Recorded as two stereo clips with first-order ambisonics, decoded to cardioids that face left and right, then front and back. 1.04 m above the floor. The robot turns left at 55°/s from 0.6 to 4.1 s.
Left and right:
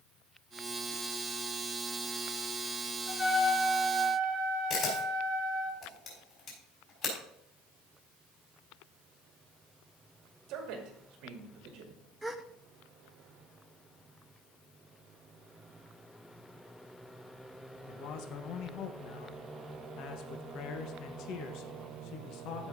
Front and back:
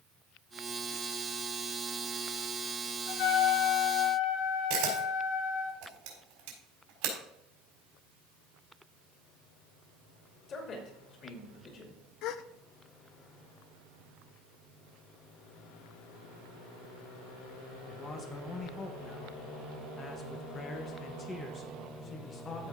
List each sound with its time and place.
3.1 s a trumpet: 15° left, 4.5 m; by 5.7 s 40° right, 4.5 m
4.7 s a camera shutter: 145° left, 4 m
10.5 s a man speaking: 55° right, 2 m
12.2 s a gasp: 5° right, 0.5 m
17.9 s a man speaking: 65° left, 0.9 m